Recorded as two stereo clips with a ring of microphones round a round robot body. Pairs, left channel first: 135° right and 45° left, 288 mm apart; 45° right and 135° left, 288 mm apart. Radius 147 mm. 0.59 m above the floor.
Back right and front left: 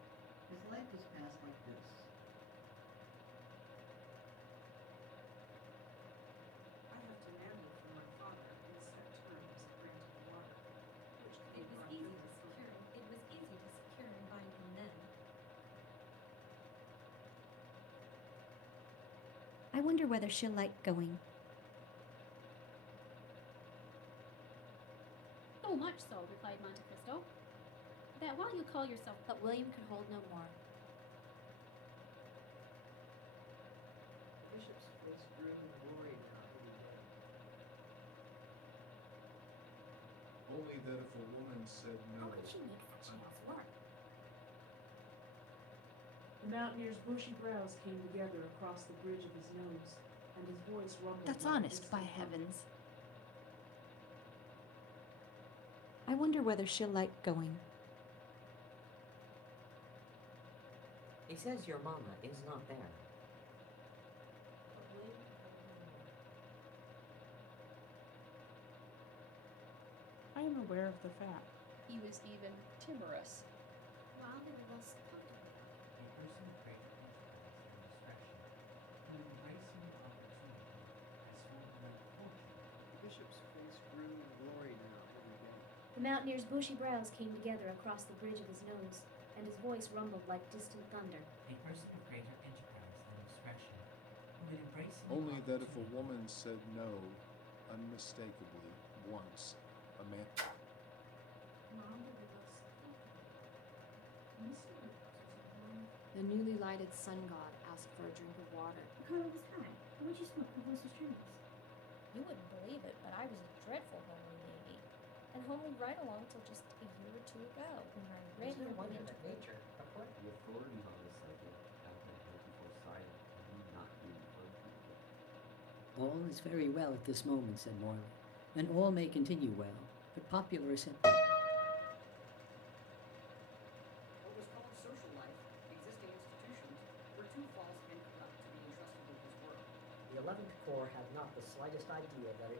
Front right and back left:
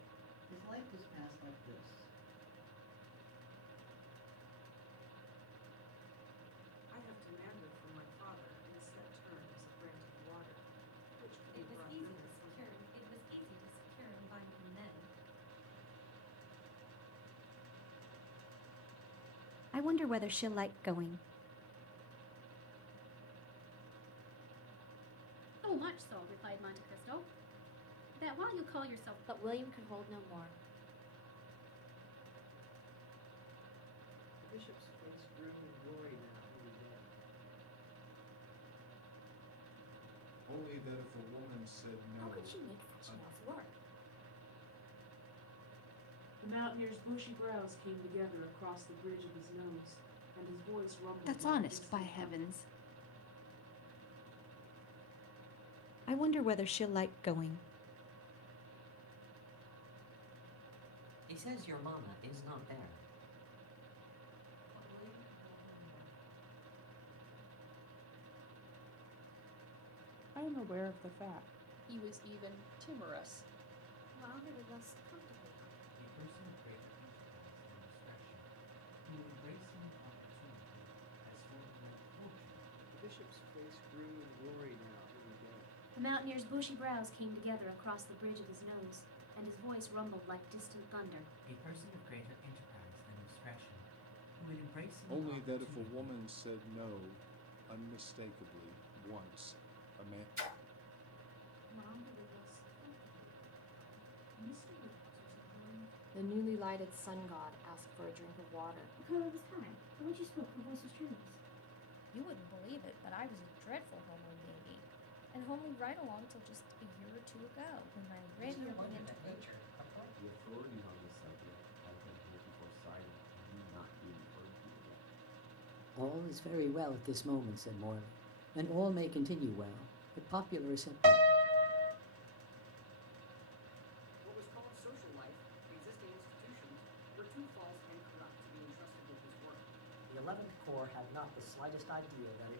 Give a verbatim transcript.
His life was passed like this. I have demanded from my father in set terms a grant of water, which could be brought thither from... It was easy to secure and bind him then. I wonder whether she'll like going. Oh, much so, replied Monte Cristo. That while you call yourself... But William could hold no more. The bishop's face grew in glory now every day. Only that if a woman said no... How could she make such enough work? The mountaineer's bushy brows came together across the bridge of his nose, and his voice rumbled... That's honest, by heavens. I wonder whether she'll like going. He says your mama is not there. I am aware of the fact. He was even timorous. While they were thus comfortable, a person of greater intelligence and discretion, who embracing the opportunity as for good fortune. The bishop's face grew in glory now every day. The mountaineer's bushy brows came together across the bridge of his nose, and his voice rumbled like distant thunder. A person of greater enterprise and discretion, who would embrace... Only that if a woman said no, unmistakably, once, a man... The newly lighted sun god asked for a drink of water. The color was high, and when she spoke, her voice was tremulous. You wouldn't believe it, but I was a dreadful homely baby. And homely right along till just a year or two ago, when my regular went into nature. The authorities on this subject have been heretofore cited and do not be referred to. All is very well at this moment, said Morley, and all may continue well, but popular assembly... What was called social life, the existing institutions, were too false and corrupt to be entrusted with this work. The eleventh Corps had not the slightest idea that it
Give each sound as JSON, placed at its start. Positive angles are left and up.
{"t": 0.5, "sound": "a man speaking", "azimuth_deg": 90, "distance_m": 5.5}
{"t": 6.9, "sound": "a woman speaking", "azimuth_deg": 85, "distance_m": 5.0}
{"t": 11.5, "sound": "a woman speaking", "azimuth_deg": 55, "distance_m": 6.5}
{"t": 12.9, "sound": "a woman speaking", "azimuth_deg": 180, "distance_m": 3.0}
{"t": 19.7, "sound": "a woman speaking", "azimuth_deg": -145, "distance_m": 0.6}
{"t": 25.6, "sound": "a woman speaking", "azimuth_deg": 160, "distance_m": 1.4}
{"t": 29.3, "sound": "a woman speaking", "azimuth_deg": -140, "distance_m": 1.1}
{"t": 34.4, "sound": "a man speaking", "azimuth_deg": 65, "distance_m": 6.5}
{"t": 40.5, "sound": "a man speaking", "azimuth_deg": 80, "distance_m": 4.5}
{"t": 42.2, "sound": "a woman speaking", "azimuth_deg": 60, "distance_m": 2.5}
{"t": 46.4, "sound": "a woman speaking", "azimuth_deg": 95, "distance_m": 2.0}
{"t": 51.3, "sound": "a woman speaking", "azimuth_deg": -100, "distance_m": 0.9}
{"t": 56.1, "sound": "a woman speaking", "azimuth_deg": -80, "distance_m": 0.6}
{"t": 61.3, "sound": "a man speaking", "azimuth_deg": 130, "distance_m": 2.5}
{"t": 64.7, "sound": "a woman speaking", "azimuth_deg": 95, "distance_m": 5.0}
{"t": 70.3, "sound": "a woman speaking", "azimuth_deg": -145, "distance_m": 0.8}
{"t": 71.9, "sound": "a woman speaking", "azimuth_deg": 75, "distance_m": 1.1}
{"t": 74.2, "sound": "a woman speaking", "azimuth_deg": 55, "distance_m": 1.6}
{"t": 76.0, "sound": "a man speaking", "azimuth_deg": 65, "distance_m": 3.5}
{"t": 82.9, "sound": "a man speaking", "azimuth_deg": -175, "distance_m": 1.3}
{"t": 86.0, "sound": "a woman speaking", "azimuth_deg": 105, "distance_m": 1.6}
{"t": 91.5, "sound": "a man speaking", "azimuth_deg": 50, "distance_m": 5.0}
{"t": 95.1, "sound": "a man speaking", "azimuth_deg": 175, "distance_m": 0.7}
{"t": 100.4, "sound": "a splash", "azimuth_deg": 75, "distance_m": 4.5}
{"t": 101.7, "sound": "a woman speaking", "azimuth_deg": 95, "distance_m": 2.5}
{"t": 106.1, "sound": "a woman speaking", "azimuth_deg": -145, "distance_m": 1.0}
{"t": 109.0, "sound": "a woman speaking", "azimuth_deg": 40, "distance_m": 5.5}
{"t": 112.1, "sound": "a woman speaking", "azimuth_deg": -80, "distance_m": 0.9}
{"t": 118.4, "sound": "a man speaking", "azimuth_deg": 125, "distance_m": 4.0}
{"t": 120.2, "sound": "a man speaking", "azimuth_deg": 65, "distance_m": 4.5}
{"t": 126.0, "sound": "a man speaking", "azimuth_deg": -155, "distance_m": 0.9}
{"t": 131.0, "sound": "a piano", "azimuth_deg": 145, "distance_m": 0.9}
{"t": 134.2, "sound": "a man speaking", "azimuth_deg": 175, "distance_m": 3.0}
{"t": 140.1, "sound": "a man speaking", "azimuth_deg": 100, "distance_m": 1.8}